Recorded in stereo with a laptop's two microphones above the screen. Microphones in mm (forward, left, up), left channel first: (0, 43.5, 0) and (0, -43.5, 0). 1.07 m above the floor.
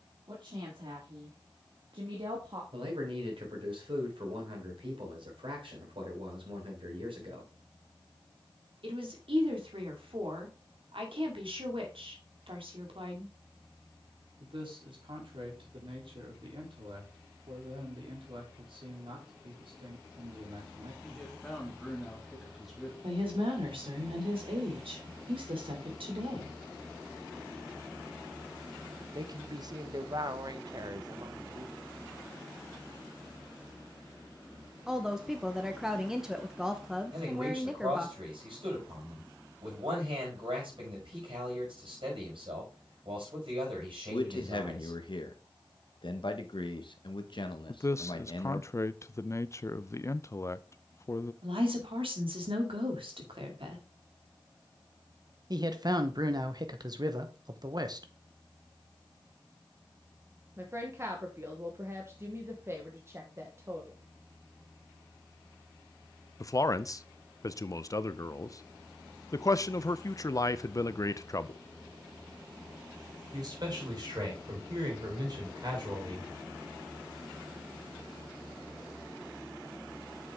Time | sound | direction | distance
0.3 | a woman speaking | 60° right (ahead or behind) | 2.5 m
2.7 | a man speaking | 80° right | 4 m
8.8 | a woman speaking | 85° right | 2 m
14.4 | a man speaking | 70° right (ahead or behind) | 3 m
21.0 | a man speaking | centre (ahead or behind) | 1.7 m
23.0 | a woman speaking | 85° right | 3 m
29.1 | a woman speaking | 50° right (ahead or behind) | 1.0 m
34.9 | a woman speaking | 5° right (ahead or behind) | 0.9 m
37.1 | a man speaking | 75° right (ahead or behind) | 5.5 m
44.1 | a man speaking | 65° left (ahead or behind) | 1.2 m
47.7 | a man speaking | 35° left (ahead or behind) | 0.5 m
51.4 | a woman speaking | 80° right | 2 m
55.5 | a man speaking | 50° right (ahead or behind) | 0.9 m
60.6 | a woman speaking | 30° right (ahead or behind) | 1.0 m
66.4 | a man speaking | 40° left (ahead or behind) | 0.5 m
73.3 | a man speaking | 50° right (ahead or behind) | 3.5 m